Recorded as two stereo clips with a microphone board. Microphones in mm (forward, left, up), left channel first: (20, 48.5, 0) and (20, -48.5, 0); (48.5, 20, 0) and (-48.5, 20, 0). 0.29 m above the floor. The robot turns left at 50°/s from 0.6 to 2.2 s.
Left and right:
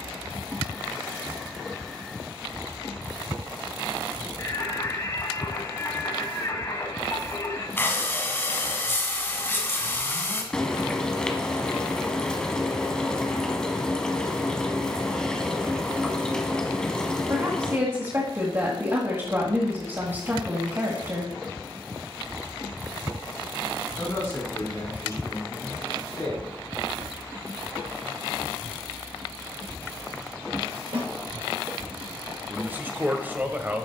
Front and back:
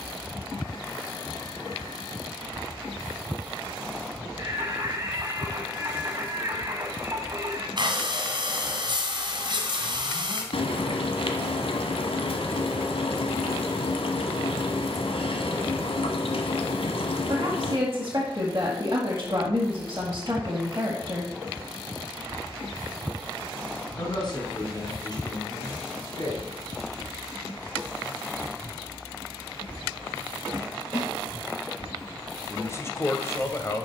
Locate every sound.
4.4 s singing: 130° left, 1.5 m
7.8 s breathing: 150° left, 2 m
10.5 s frying: 10° left, 1.0 m
17.3 s a woman speaking: 135° right, 1.7 m
23.9 s a man speaking: 35° left, 3 m
30.9 s a snare drum: 100° right, 4.5 m
32.5 s a man speaking: 35° right, 1.0 m